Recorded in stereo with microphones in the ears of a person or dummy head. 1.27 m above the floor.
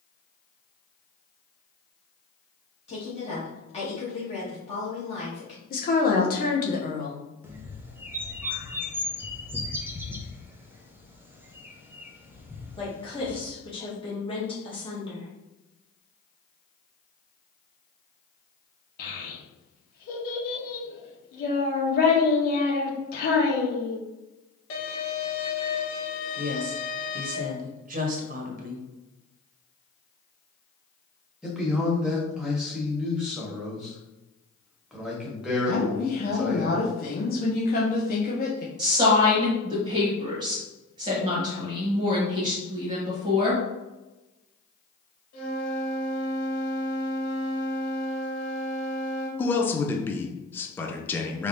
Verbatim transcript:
Taking it up, I eagerly read the following lines. Miss Carlyle turned to the Earl. Like cliffs which have been rent asunder. You're running out of time. Yes, he said, just audibly. Yet beyond that, I see new sorrows, but I can bear them. Haven't we had a lot of things when you come to think of it? Sign the papers, said Montoni, more impatiently than before. Who else would it be? Sputtered Jenny.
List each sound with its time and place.
2.9 s a woman speaking: 40° left (ahead or behind), 1.8 m
5.7 s a woman speaking: 55° left (ahead or behind), 1.0 m
7.4 s a bird: 20° right (ahead or behind), 0.6 m
12.8 s a woman speaking: 35° left (ahead or behind), 1.6 m
19.0 s a child speaking: 40° left (ahead or behind), 1.6 m
24.7 s a violin: 55° left (ahead or behind), 1.1 m
26.4 s a woman speaking: 55° right (ahead or behind), 1.1 m
31.4 s a man speaking: 5° left (ahead or behind), 1.4 m
35.7 s a woman speaking: 50° left (ahead or behind), 0.8 m
38.8 s a woman speaking: 35° right (ahead or behind), 1.3 m
45.3 s a flute: 65° left (ahead or behind), 1.9 m
49.4 s a man speaking: 5° left (ahead or behind), 0.6 m